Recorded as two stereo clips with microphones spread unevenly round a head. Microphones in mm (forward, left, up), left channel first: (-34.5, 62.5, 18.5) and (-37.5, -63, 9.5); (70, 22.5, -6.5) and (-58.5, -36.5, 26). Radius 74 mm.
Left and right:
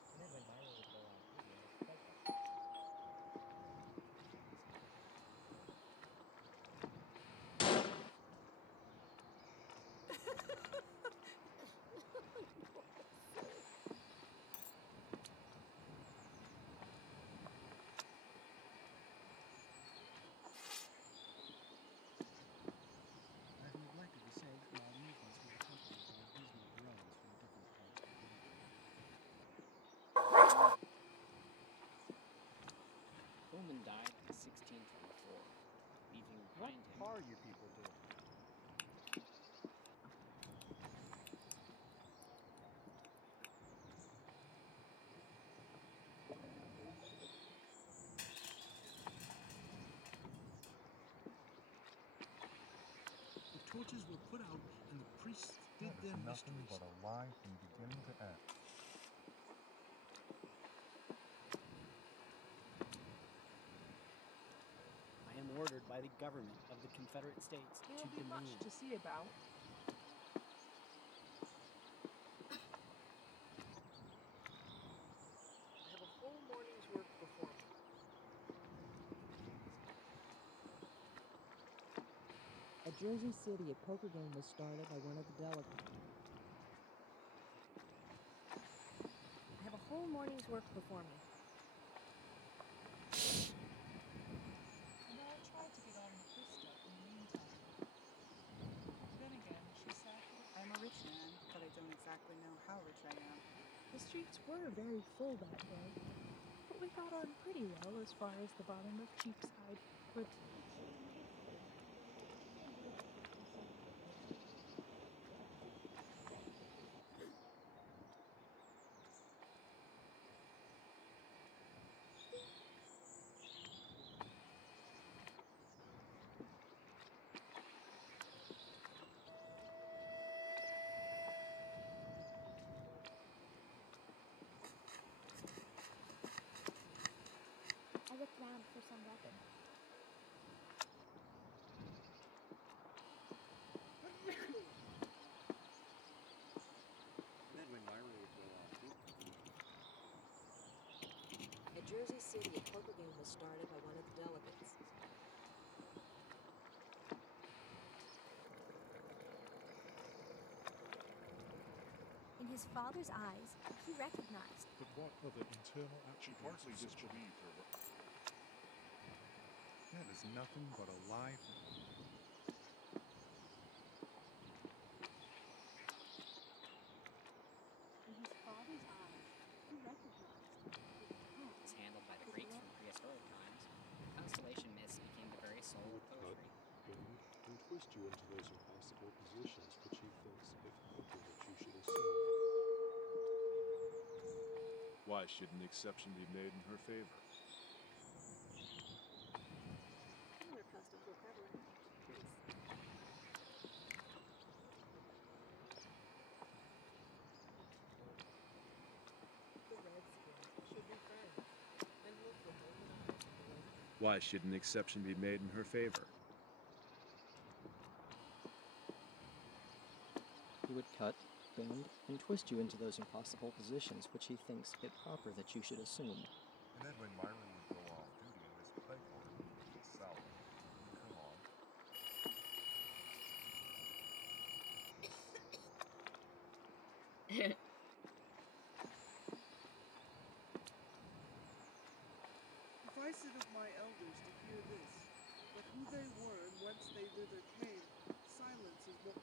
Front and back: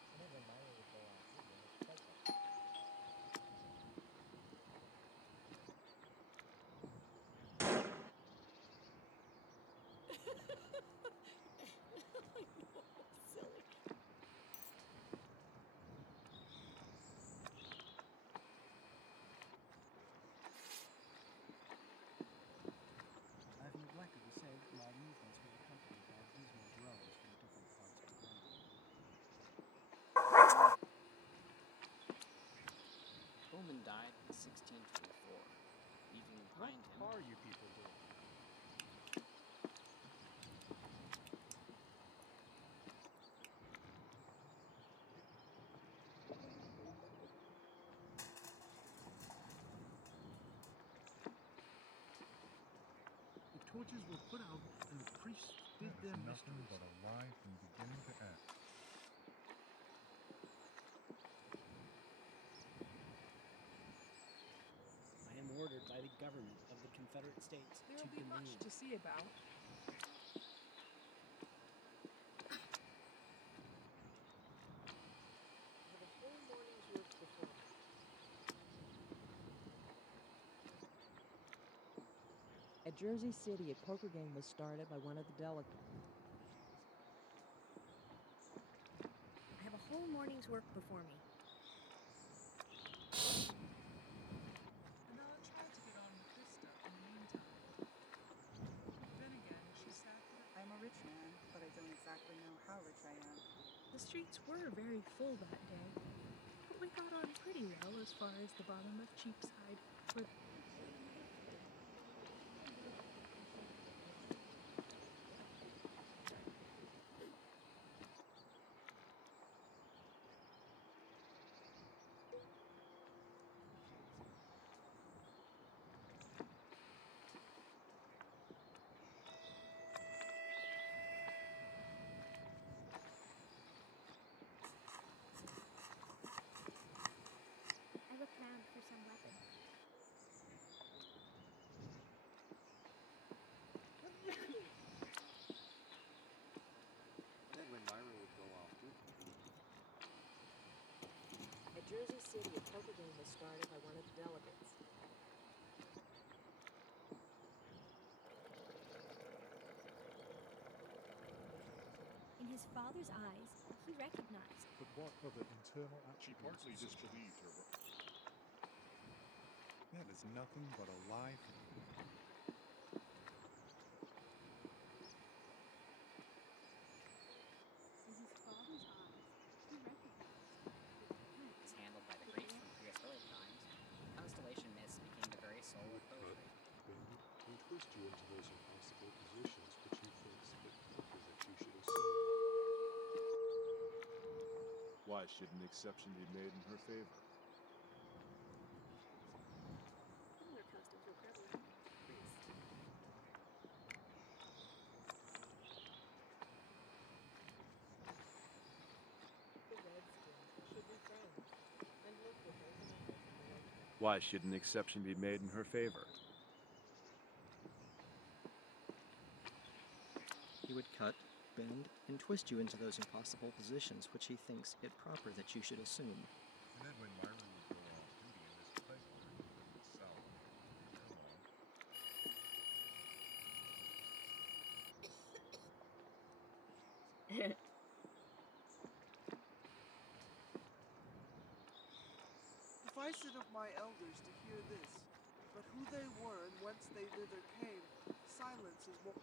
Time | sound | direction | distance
0.1 | a man speaking | 115° right | ?
2.2 | a doorbell | 10° right | ?
7.6 | a gunshot | 135° left | ?
9.8 | a giggle | 155° left | ?
11.6 | a giggle | 25° right | ?
14.5 | a dropped coin | 75° left | ?
20.5 | tearing paper | 175° left | ?
23.6 | a man speaking | 80° right | ?
30.2 | a dog barking | 55° right | ?
33.5 | a man speaking | 35° right | ?
36.5 | a man speaking | 15° left | ?
38.8 | crushing | 165° left | ?
43.6 | a splash | 15° right | ?
48.2 | crushing | 100° left | ?
53.5 | a man speaking | 125° left | ?
55.8 | a man speaking | 150° right | ?
58.5 | a crack | 115° left | ?
65.3 | a man speaking | 165° left | ?
67.9 | a woman speaking | straight ahead | ?
72.5 | a cough | 35° left | ?
75.8 | a woman speaking | 170° left | ?
82.8 | a woman speaking | 50° right | ?
89.6 | a woman speaking | 15° left | ?
93.1 | breathing | 95° right | ?
95.1 | a woman speaking | 35° left | ?
100.5 | a woman speaking | 135° left | ?
103.9 | a woman speaking | 25° left | ?
110.4 | footsteps | 120° right | ?
117.1 | a whoosh | 65° left | ?
122.3 | a cowbell | 40° left | ?
129.3 | a flute | 150° right | ?
134.6 | scissors | 85° right | ?
138.1 | a woman speaking | 140° right | ?
144.0 | a sneeze | 70° left | ?
147.5 | a man speaking | 95° right | ?
149.0 | a rattle | 100° left | ?
151.8 | a woman speaking | 130° left | ?
158.2 | boiling | 65° right | ?
162.4 | a woman speaking | 155° left | ?
164.8 | a man speaking | 85° left | ?
166.2 | a man speaking | straight ahead | ?
167.7 | a dropped coin | 155° left | ?
169.9 | a man speaking | 75° left | ?
178.1 | a woman speaking | 155° right | ?
181.6 | a man speaking | 115° left | ?
185.8 | a man speaking | 40° left | ?
191.9 | a clink | 45° right | ?
195.1 | a man speaking | 140° left | ?
200.4 | a woman speaking | 5° left | ?
203.9 | a finger snap | 110° left | ?
209.7 | a woman speaking | 75° left | ?
214.0 | a man speaking | 80° right | ?
220.7 | a man speaking | 30° left | ?
226.8 | a man speaking | 160° right | ?
231.9 | a phone ringing | 50° left | ?
235.0 | a cough | 140° left | ?
237.3 | laughter | 100° left | ?
242.8 | a woman speaking | 65° right | ?